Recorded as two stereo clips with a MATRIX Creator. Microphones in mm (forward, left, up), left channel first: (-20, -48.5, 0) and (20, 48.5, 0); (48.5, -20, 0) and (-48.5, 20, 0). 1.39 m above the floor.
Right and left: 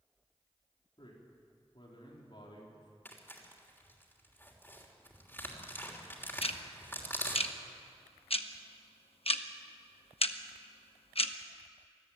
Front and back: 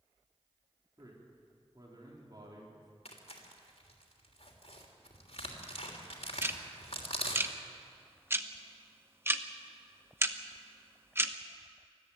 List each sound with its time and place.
1.0 s a man speaking: 150° right, 4 m
3.0 s tearing paper: 45° right, 3 m
6.4 s ticking: 135° right, 1.0 m